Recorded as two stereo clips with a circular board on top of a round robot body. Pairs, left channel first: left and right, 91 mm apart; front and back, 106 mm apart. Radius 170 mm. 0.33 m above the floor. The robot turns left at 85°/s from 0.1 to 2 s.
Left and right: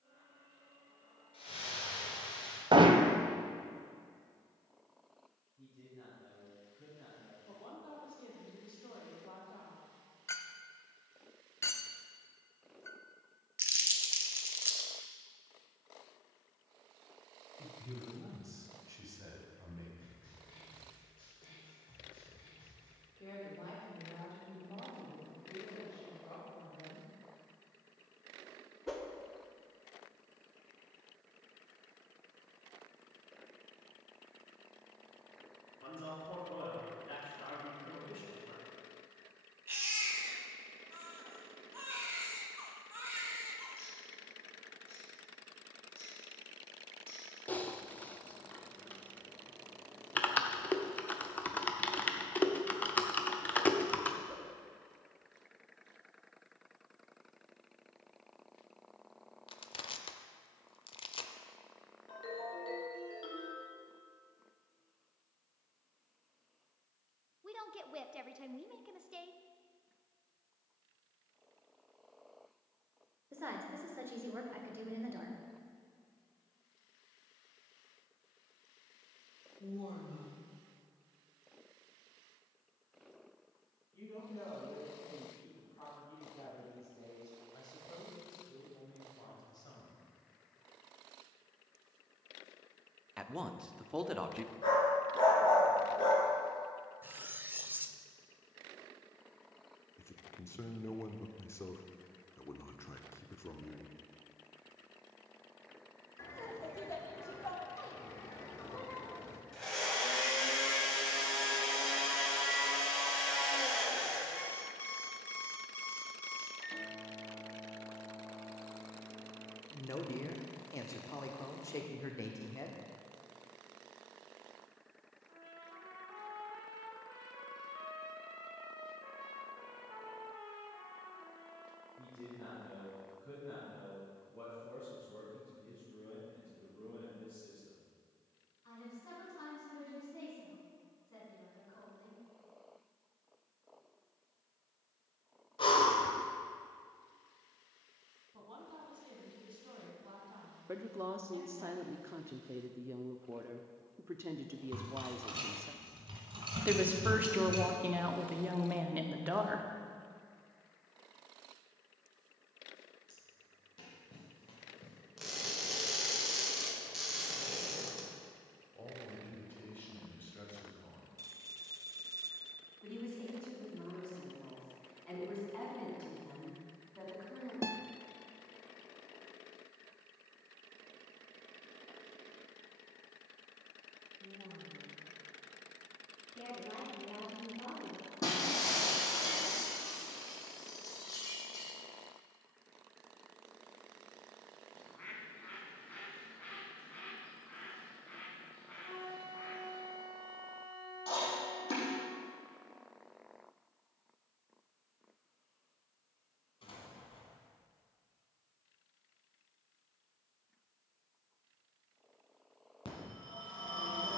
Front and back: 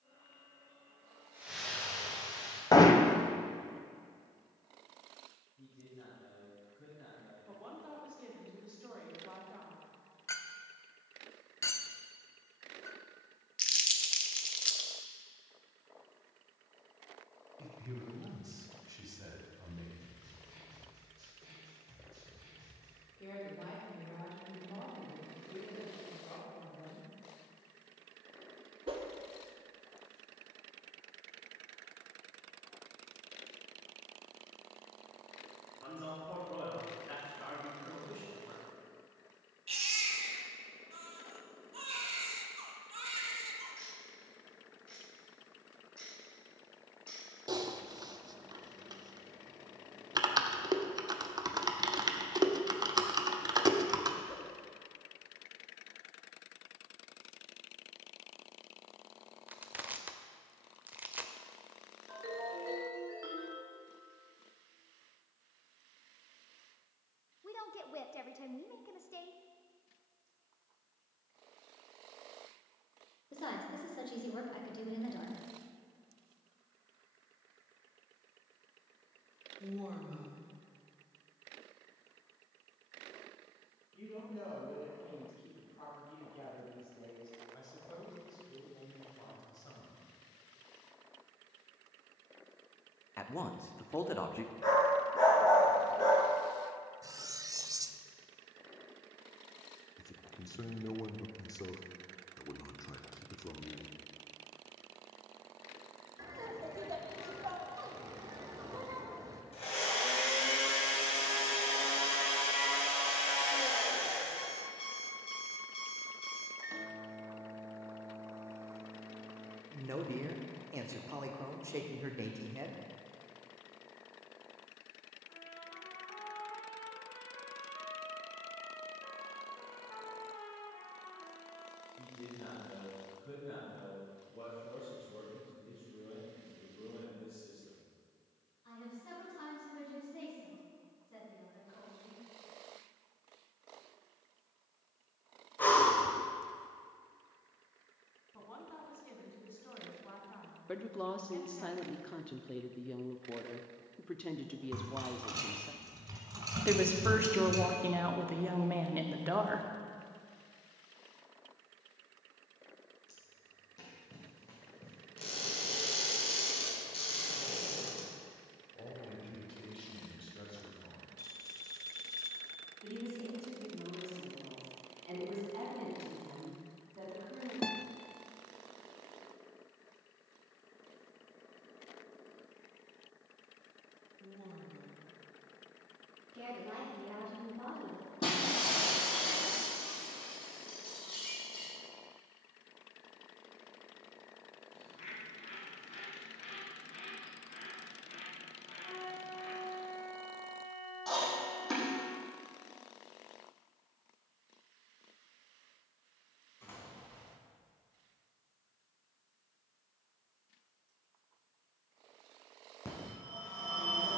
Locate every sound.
1.3 s a splash: 110° left, 2 m; by 2.6 s 55° left, 2 m
2.7 s hammering: 55° right, 0.7 m
5.6 s a man speaking: 15° left, 4 m
7.5 s a woman speaking: 100° left, 3 m
10.3 s a clink: 45° left, 0.9 m
13.6 s crumpling: 70° right, 1.6 m
17.6 s a man speaking: 135° right, 2 m
20.0 s a snare drum: 125° left, 4 m
23.2 s a woman speaking: 45° left, 3 m
28.9 s a whoosh: straight behind, 1.6 m
35.8 s a man speaking: 70° left, 5 m
39.7 s a baby crying: 155° right, 1.2 m
43.8 s ticking: 80° left, 4.5 m
47.5 s typing on a keyboard: 155° left, 0.9 m
54.3 s a whoosh: 25° right, 3.5 m
59.5 s crushing: 105° left, 0.7 m
62.1 s a ringtone: 115° left, 2.5 m
67.4 s a woman speaking: 20° right, 0.9 m
73.3 s a woman speaking: 30° right, 1.8 m
79.6 s a woman speaking: 100° left, 2 m
83.9 s a woman speaking: 35° left, 5 m
87.5 s a man speaking: 50° left, 3 m
93.2 s a man speaking: 20° right, 1.0 m
94.6 s a dog barking: 55° left, 3 m
97.0 s cutlery clinking: 145° right, 0.6 m
100.0 s a man speaking: 40° left, 1.1 m
106.2 s laughter: 135° left, 1.7 m
109.5 s a blender: 5° left, 3.5 m
114.3 s an alarm clock: 20° left, 1.6 m
116.6 s a microwave: 160° left, 0.7 m
119.7 s a man speaking: 130° left, 1.2 m
125.3 s a trumpet: 45° right, 2.5 m
132.0 s a man speaking: 25° left, 4 m
138.6 s a woman speaking: 40° left, 5 m
145.6 s breathing: 70° left, 1.2 m
148.3 s a woman speaking: 65° right, 2.5 m
150.7 s a woman speaking: 70° right, 0.9 m
154.7 s a rattle: 125° right, 1.5 m
156.7 s a woman speaking: 135° right, 1.2 m
163.1 s footsteps: 50° left, 4 m; by 165.1 s 70° left, 2 m
165.2 s crushing: 5° right, 2 m
168.8 s a man speaking: 25° left, 3 m
171.2 s a bell: 45° right, 0.8 m
172.8 s a woman speaking: 170° left, 3.5 m
177.6 s a guitar: 75° right, 0.7 m
184.2 s a woman speaking: 155° left, 3 m
186.3 s a woman speaking: 100° left, 4.5 m
188.2 s breaking glass: 35° left, 2.5 m
194.7 s a bird: 15° left, 2 m
198.8 s a flute: 65° left, 3 m
201.1 s chewing: 85° left, 5 m
206.6 s an explosion: 70° left, 1.8 m
212.8 s a phone ringing: 60° left, 2.5 m